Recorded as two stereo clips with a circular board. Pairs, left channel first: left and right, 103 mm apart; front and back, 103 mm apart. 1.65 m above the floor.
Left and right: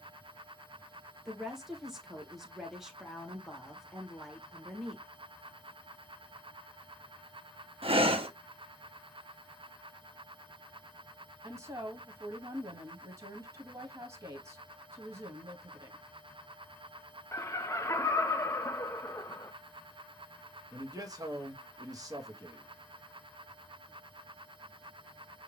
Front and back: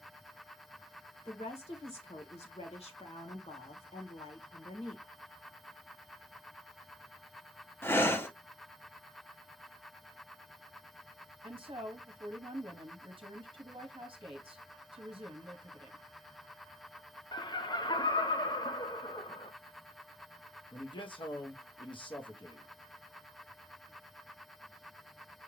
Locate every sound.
1.2 s a woman speaking: 5° right, 1.9 m
7.8 s breathing: 70° right, 0.8 m
11.4 s a woman speaking: 140° right, 0.8 m
17.3 s laughter: 35° left, 0.8 m
20.7 s a man speaking: 40° right, 1.3 m